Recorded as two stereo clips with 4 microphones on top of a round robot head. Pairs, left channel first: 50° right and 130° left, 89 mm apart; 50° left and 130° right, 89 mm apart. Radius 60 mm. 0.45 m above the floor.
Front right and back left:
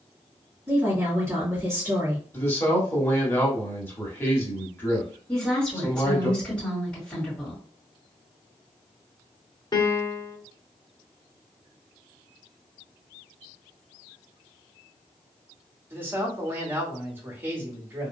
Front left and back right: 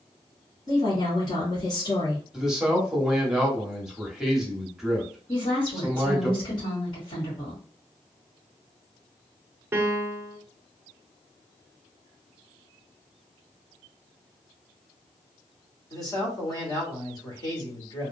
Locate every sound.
0.7 s a woman speaking: 65° left, 2.5 m
2.3 s a man speaking: 55° right, 1.5 m
5.3 s a woman speaking: 25° left, 2 m
9.7 s a piano: 75° right, 0.7 m
15.9 s a man speaking: 70° left, 1.8 m